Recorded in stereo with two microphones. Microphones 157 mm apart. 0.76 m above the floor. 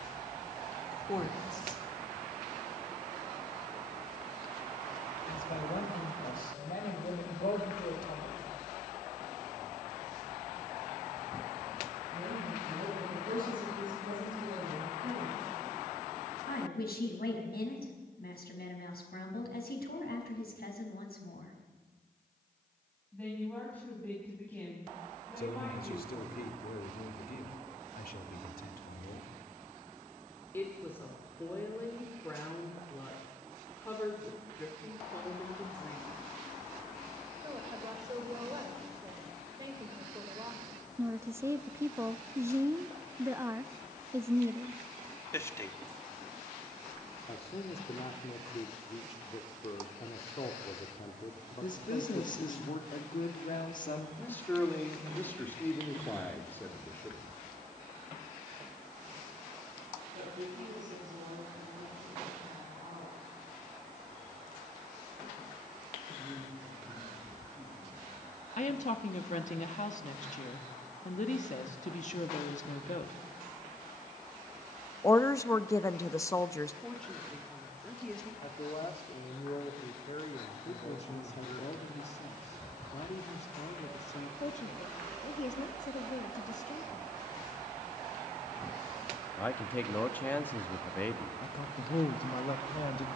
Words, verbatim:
Fourth, it's by one king plus. The men and women go into a couple. I wish he'd wait a minute, Master Meadowmouse grumbled as he tore after his cousin once more. Then you are too big to begin. But so long as you still keep where you're going to keep, I shall be content, my lord. It was a boiling brown flood, covered with dripping foam and debris. Philip had brought Sylvia away, thanking her for the loss. In order to save the people, Jeanne d'Arc is needed. Fifty. As soon as the national troops reached Vicksburg, an assault was attempted. His business is worth a good round sum. Miss Sterling, Mister Stephen Clyde, said the bishop. I am talking of renting a house next year, and Liddy says to be sure there is no goat. Orders were given to the soldiers. Fortunately, Commander, at the last annual Rotarian his fortunes have well in his sense. Not even strong with the same. Fortunately, Commander, he has not said a word to disturb me. I can take no chances with the baby. I caught the hose in my left hand and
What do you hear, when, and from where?
0.9 s a woman speaking: 25° left (ahead or behind), 2 m
5.3 s a man speaking: 70° left (ahead or behind), 3.5 m
12.1 s a woman speaking: 60° right (ahead or behind), 10 m
16.5 s a woman speaking: 85° left, 5 m
23.1 s a woman speaking: 10° left (ahead or behind), 5 m
25.4 s a man speaking: 70° left (ahead or behind), 1.9 m
30.5 s a woman speaking: 15° left (ahead or behind), 2.5 m
37.4 s a woman speaking: 25° right (ahead or behind), 2.5 m
41.0 s a woman speaking: 15° right (ahead or behind), 0.6 m
45.3 s a man speaking: 15° left (ahead or behind), 0.9 m
47.3 s a man speaking: 40° left (ahead or behind), 1.5 m
51.6 s a woman speaking: 60° left (ahead or behind), 1.5 m
54.2 s a man speaking: 15° left (ahead or behind), 2 m
60.1 s a woman speaking: 55° right (ahead or behind), 9.5 m
66.2 s a man speaking: 5° left (ahead or behind), 7.5 m
68.5 s a woman speaking: 50° left (ahead or behind), 1.5 m
75.0 s a woman speaking: 20° left (ahead or behind), 0.6 m
76.8 s a woman speaking: 5° left (ahead or behind), 1.7 m
78.4 s a man speaking: 40° left (ahead or behind), 1.9 m
80.7 s a man speaking: 45° left (ahead or behind), 1.9 m
84.4 s a woman speaking: 50° left (ahead or behind), 1.3 m
89.4 s a man speaking: 10° left (ahead or behind), 0.9 m
91.4 s a man speaking: 35° left (ahead or behind), 0.9 m